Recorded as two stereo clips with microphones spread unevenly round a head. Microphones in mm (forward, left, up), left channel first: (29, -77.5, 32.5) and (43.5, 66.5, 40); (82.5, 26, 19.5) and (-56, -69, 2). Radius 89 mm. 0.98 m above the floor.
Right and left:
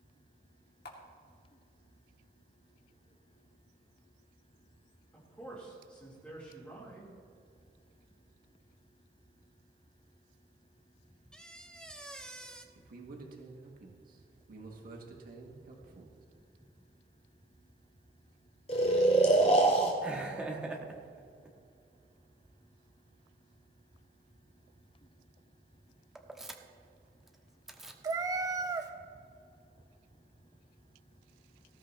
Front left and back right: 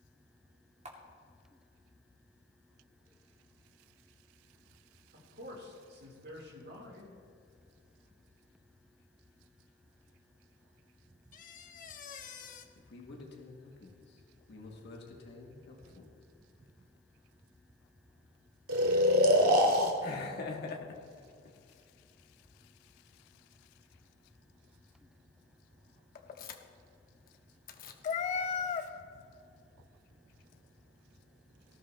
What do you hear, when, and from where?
0.8 s a camera shutter: 95° right, 2.5 m
5.1 s a man speaking: straight behind, 3.5 m
11.3 s a squeak: 10° right, 1.1 m
12.8 s a man speaking: 65° left, 2.0 m
18.7 s snoring: 155° right, 1.6 m
20.0 s laughter: straight ahead, 1.5 m
26.1 s keys jangling: 5° right, 1.2 m
28.0 s a cat meowing: 30° left, 1.0 m